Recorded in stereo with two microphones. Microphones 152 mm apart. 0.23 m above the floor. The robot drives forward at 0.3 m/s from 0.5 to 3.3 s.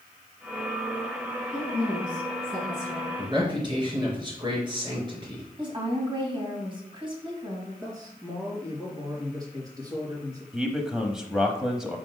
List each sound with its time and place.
1.5 s a woman speaking: 30° right (ahead or behind), 3 m; by 3.1 s 25° right (ahead or behind), 3.5 m
3.2 s a man speaking: 30° right (ahead or behind), 3 m
5.6 s a woman speaking: 35° right (ahead or behind), 1.9 m
7.8 s a man speaking: 25° right (ahead or behind), 4 m
10.5 s a man speaking: 5° right (ahead or behind), 0.9 m